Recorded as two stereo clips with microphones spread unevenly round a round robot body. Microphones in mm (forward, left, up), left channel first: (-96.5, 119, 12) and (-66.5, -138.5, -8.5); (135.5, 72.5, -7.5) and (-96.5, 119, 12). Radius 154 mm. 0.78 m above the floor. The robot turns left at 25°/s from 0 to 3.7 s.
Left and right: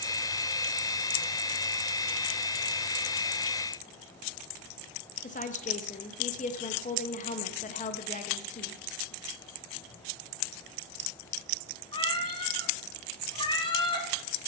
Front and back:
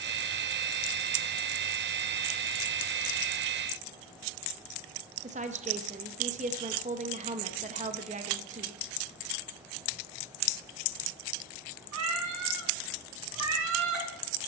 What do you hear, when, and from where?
5.2 s a woman speaking: 135° left, 1.0 m
11.9 s a cat meowing: 165° left, 2.0 m